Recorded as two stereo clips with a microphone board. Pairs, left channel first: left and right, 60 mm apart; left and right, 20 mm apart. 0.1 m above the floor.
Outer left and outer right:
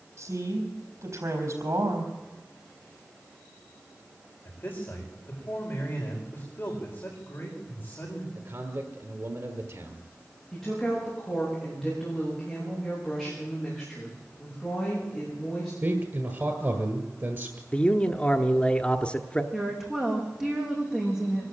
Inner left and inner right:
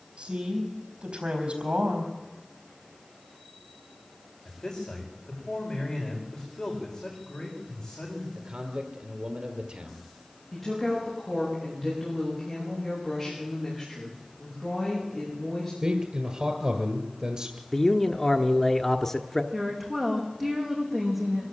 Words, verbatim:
See, the trail is gone. At this sight, the poor marionette was filled with such great and sudden... The convict and a woman of the town. He took out the cork and dipped a little camel hair brush in the mixture, withdrawing it moist... Bake in a hot oven, then... The Union army lay opposite... Fre there are twelve dear little things in it.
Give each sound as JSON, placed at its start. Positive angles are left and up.
{"t": 0.2, "sound": "a woman speaking", "side_deg": -65, "distance_m": 4.0}
{"t": 4.5, "sound": "a man speaking", "side_deg": 35, "distance_m": 9.0}
{"t": 8.3, "sound": "a man speaking", "side_deg": -55, "distance_m": 2.5}
{"t": 10.5, "sound": "a woman speaking", "side_deg": 0, "distance_m": 8.5}
{"t": 15.8, "sound": "a man speaking", "side_deg": -45, "distance_m": 1.6}
{"t": 17.7, "sound": "a man speaking", "side_deg": 20, "distance_m": 1.2}
{"t": 19.5, "sound": "a woman speaking", "side_deg": -10, "distance_m": 5.5}